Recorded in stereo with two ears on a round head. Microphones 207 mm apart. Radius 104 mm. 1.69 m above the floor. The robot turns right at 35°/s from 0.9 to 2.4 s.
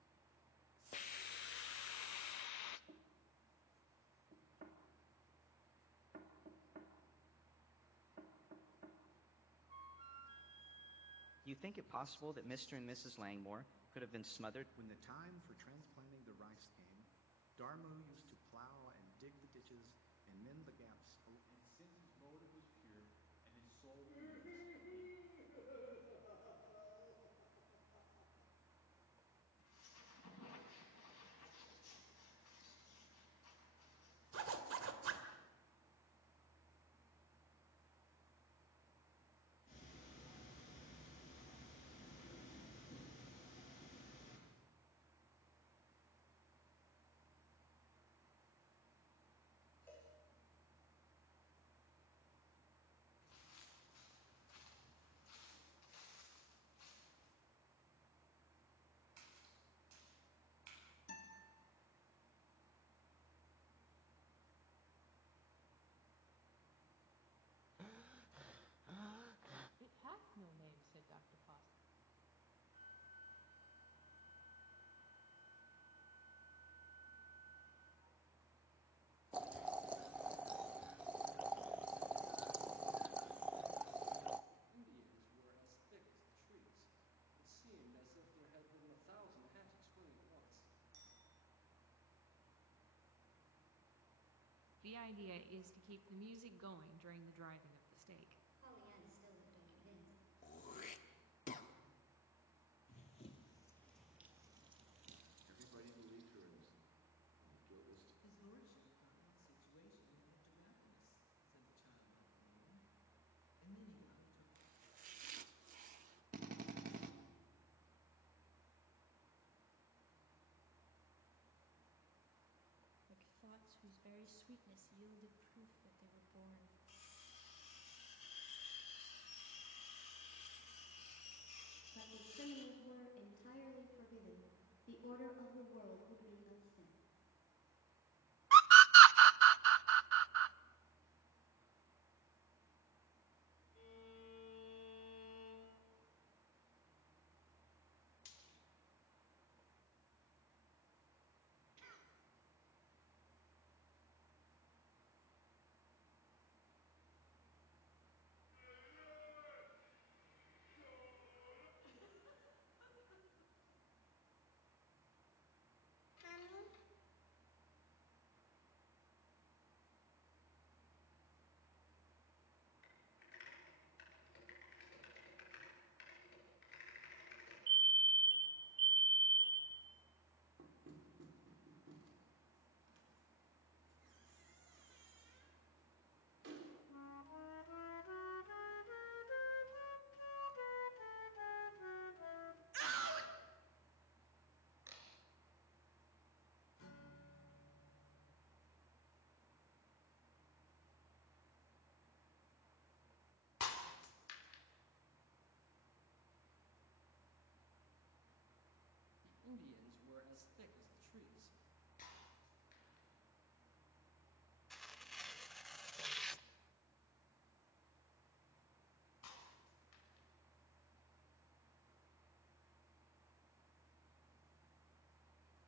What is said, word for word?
You think it possible that Mister and Missus Langmore could have been smothered? When the time for transplanting the rice came, Dharmu used to plow and dig the ditches and mend the gaps. And since his motive was pure and his soul It hath no name, said Doctor Possum. Indians were as thick as the trees. It seemed as if there had been a thousand hatchets swinging at once. The idea is to keep the music going during the driving of the stake. Pollyanna still looked unconvinced. Everybody believed her innocent. And the guilt was... His lordship thought that situation had a tobacconist, said the childlike woman. And then he thought it took... Like thoughts whose very sweetness yielded proof that they were born. But if criminals were entirely forbidden, the order of the world would be upset. Indians were as thick as the trees.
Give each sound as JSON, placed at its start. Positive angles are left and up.
{"t": 0.9, "sound": "a hiss", "azimuth_deg": 30, "distance_m": 0.6}
{"t": 2.9, "sound": "knocking", "side_deg": -35, "distance_m": 2.5}
{"t": 9.7, "sound": "a flute", "side_deg": -25, "distance_m": 1.8}
{"t": 11.4, "sound": "a man speaking", "side_deg": -5, "distance_m": 0.8}
{"t": 14.8, "sound": "a man speaking", "side_deg": -55, "distance_m": 1.6}
{"t": 21.5, "sound": "a man speaking", "side_deg": 10, "distance_m": 4.0}
{"t": 24.1, "sound": "laughter", "side_deg": 35, "distance_m": 4.5}
{"t": 29.6, "sound": "a squeak", "side_deg": 70, "distance_m": 7.0}
{"t": 34.3, "sound": "a zipper", "side_deg": -60, "distance_m": 2.5}
{"t": 39.7, "sound": "ticking", "side_deg": 30, "distance_m": 8.0}
{"t": 49.9, "sound": "a cowbell", "side_deg": 10, "distance_m": 9.0}
{"t": 53.2, "sound": "footsteps", "side_deg": 75, "distance_m": 6.5}
{"t": 59.2, "sound": "a splash", "side_deg": -85, "distance_m": 9.5}
{"t": 61.1, "sound": "a guitar", "side_deg": 35, "distance_m": 3.5}
{"t": 67.8, "sound": "breathing", "side_deg": -5, "distance_m": 0.6}
{"t": 69.8, "sound": "a woman speaking", "side_deg": -20, "distance_m": 1.5}
{"t": 72.7, "sound": "a flute", "side_deg": -30, "distance_m": 1.8}
{"t": 79.3, "sound": "boiling", "side_deg": -5, "distance_m": 0.7}
{"t": 84.5, "sound": "a man speaking", "side_deg": -40, "distance_m": 4.0}
{"t": 90.9, "sound": "a clink", "side_deg": -50, "distance_m": 8.0}
{"t": 94.8, "sound": "a woman speaking", "side_deg": -70, "distance_m": 1.7}
{"t": 98.6, "sound": "a woman speaking", "side_deg": -40, "distance_m": 6.0}
{"t": 100.4, "sound": "throat clearing", "side_deg": 35, "distance_m": 1.4}
{"t": 102.9, "sound": "running footsteps", "side_deg": 35, "distance_m": 2.0}
{"t": 105.5, "sound": "a man speaking", "side_deg": -60, "distance_m": 4.0}
{"t": 108.2, "sound": "a man speaking", "side_deg": 65, "distance_m": 3.5}
{"t": 114.5, "sound": "chopping", "side_deg": -35, "distance_m": 0.8}
{"t": 116.3, "sound": "a drill", "side_deg": -35, "distance_m": 1.7}
{"t": 123.1, "sound": "a woman speaking", "side_deg": -40, "distance_m": 2.0}
{"t": 126.9, "sound": "cutlery clinking", "side_deg": 30, "distance_m": 2.5}
{"t": 131.9, "sound": "a woman speaking", "side_deg": 35, "distance_m": 3.5}
{"t": 138.5, "sound": "a scream", "side_deg": -50, "distance_m": 0.5}
{"t": 143.8, "sound": "a violin", "side_deg": 30, "distance_m": 5.0}
{"t": 148.2, "sound": "frying", "side_deg": 55, "distance_m": 4.0}
{"t": 151.8, "sound": "a cough", "side_deg": -65, "distance_m": 3.0}
{"t": 158.5, "sound": "singing", "side_deg": 40, "distance_m": 4.0}
{"t": 161.8, "sound": "a giggle", "side_deg": 80, "distance_m": 6.0}
{"t": 166.2, "sound": "a child speaking", "side_deg": 70, "distance_m": 3.0}
{"t": 172.8, "sound": "typing on a keyboard", "side_deg": 50, "distance_m": 6.0}
{"t": 177.7, "sound": "a fire alarm", "side_deg": -50, "distance_m": 4.0}
{"t": 180.6, "sound": "knocking", "side_deg": -50, "distance_m": 4.0}
{"t": 186.9, "sound": "a flute", "side_deg": 65, "distance_m": 1.3}
{"t": 192.7, "sound": "a scream", "side_deg": -60, "distance_m": 3.5}
{"t": 194.9, "sound": "a camera shutter", "side_deg": -10, "distance_m": 5.0}
{"t": 196.8, "sound": "a guitar", "side_deg": 60, "distance_m": 2.5}
{"t": 203.6, "sound": "breaking glass", "side_deg": 70, "distance_m": 3.0}
{"t": 209.2, "sound": "a man speaking", "side_deg": -75, "distance_m": 3.0}
{"t": 212.0, "sound": "breaking glass", "side_deg": 40, "distance_m": 6.0}
{"t": 214.7, "sound": "tearing paper", "side_deg": 0, "distance_m": 0.5}
{"t": 219.2, "sound": "breaking glass", "side_deg": 75, "distance_m": 5.5}